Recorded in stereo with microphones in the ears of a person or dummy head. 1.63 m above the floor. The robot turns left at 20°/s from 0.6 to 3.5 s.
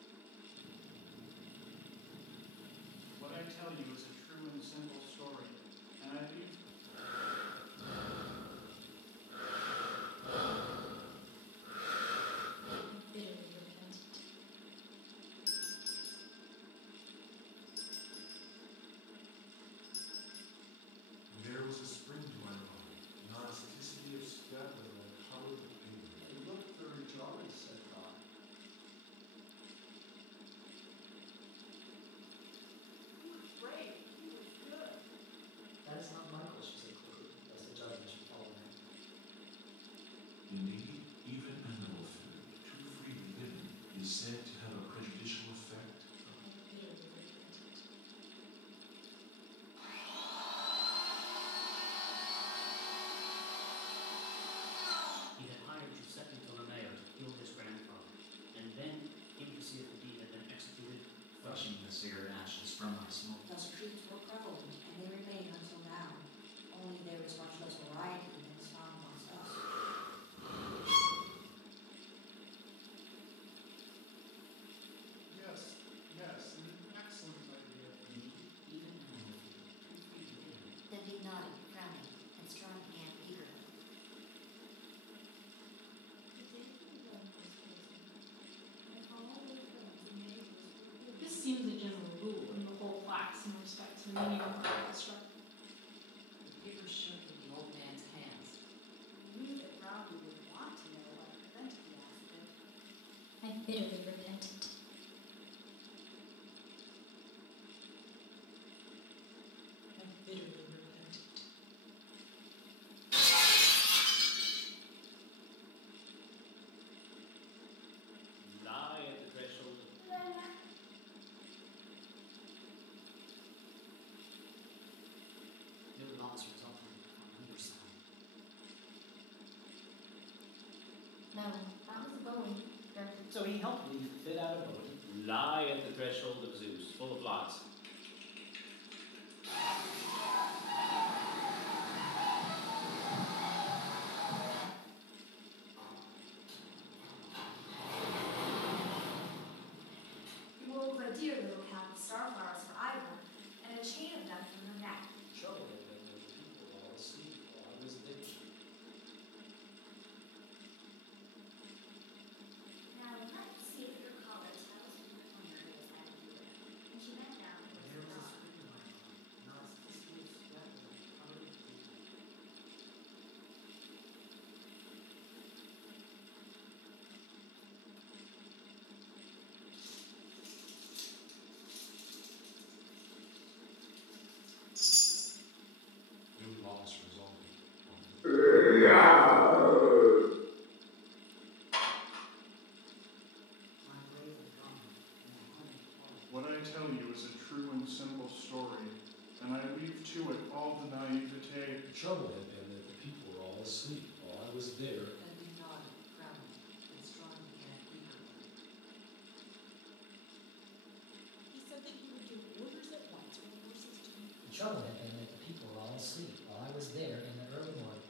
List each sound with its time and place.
3.2 s a man speaking: 5° right (ahead or behind), 0.8 m; by 6.6 s centre (ahead or behind), 0.8 m
6.7 s breathing: 30° right (ahead or behind), 0.7 m
12.9 s a woman speaking: 30° left (ahead or behind), 0.6 m
15.5 s a doorbell: 5° left (ahead or behind), 1.5 m
21.3 s a man speaking: 65° left (ahead or behind), 1.2 m
26.2 s a man speaking: 60° right (ahead or behind), 1.0 m
33.2 s a woman speaking: 45° left (ahead or behind), 0.6 m
35.9 s a man speaking: 35° left (ahead or behind), 1.0 m
40.5 s a man speaking: 65° right (ahead or behind), 1.2 m
46.4 s a woman speaking: 20° left (ahead or behind), 1.3 m
49.8 s a blender: 20° right (ahead or behind), 1.2 m
55.4 s a man speaking: 35° right (ahead or behind), 0.6 m
61.4 s a man speaking: 10° left (ahead or behind), 1.5 m
63.5 s a woman speaking: 20° left (ahead or behind), 1.4 m
69.1 s breathing: 80° right, 0.8 m
70.8 s a violin: 30° right (ahead or behind), 1.0 m
75.0 s a man speaking: 20° left (ahead or behind), 1.0 m
78.0 s a man speaking: 80° right, 1.4 m
80.9 s a woman speaking: 5° left (ahead or behind), 0.7 m
86.3 s a woman speaking: 85° right, 1.3 m
91.2 s a woman speaking: 55° right (ahead or behind), 0.6 m
94.2 s knocking: 65° right (ahead or behind), 1.4 m
96.4 s a woman speaking: 25° left (ahead or behind), 1.0 m
99.2 s a woman speaking: 20° left (ahead or behind), 0.6 m
103.4 s a woman speaking: 50° left (ahead or behind), 0.5 m
110.0 s a woman speaking: 35° left (ahead or behind), 0.7 m
113.1 s breaking glass: 40° right (ahead or behind), 1.0 m
118.4 s a man speaking: 25° left (ahead or behind), 0.6 m
120.0 s a child speaking: 25° left (ahead or behind), 0.8 m
126.0 s a man speaking: 75° right (ahead or behind), 0.6 m
131.3 s a woman speaking: 5° right (ahead or behind), 1.1 m
133.3 s a man speaking: centre (ahead or behind), 0.6 m
135.0 s a man speaking: 15° left (ahead or behind), 0.7 m
137.8 s typing on a keyboard: 45° left (ahead or behind), 0.9 m
139.4 s a bird: 50° right (ahead or behind), 1.6 m
145.8 s a sliding door: 5° left (ahead or behind), 1.3 m
150.6 s a woman speaking: 10° left (ahead or behind), 1.5 m
155.3 s a man speaking: 55° left (ahead or behind), 0.7 m
158.2 s a clunk: 45° left (ahead or behind), 1.2 m
162.9 s a woman speaking: 70° left (ahead or behind), 1.4 m
167.7 s a man speaking: 70° right (ahead or behind), 1.0 m
179.7 s crumpling: 35° left (ahead or behind), 1.0 m
184.8 s a chime: 10° right (ahead or behind), 1.4 m
186.4 s a man speaking: 10° left (ahead or behind), 1.3 m
188.2 s a scream: 25° left (ahead or behind), 0.8 m
191.7 s dishes clattering: 40° left (ahead or behind), 0.9 m
193.8 s a man speaking: 85° right, 0.8 m
196.3 s a man speaking: 30° right (ahead or behind), 0.5 m
201.8 s a man speaking: 60° right (ahead or behind), 1.1 m
205.2 s a woman speaking: 10° left (ahead or behind), 0.7 m
211.5 s a woman speaking: 35° left (ahead or behind), 0.5 m
214.4 s a man speaking: 55° right (ahead or behind), 1.0 m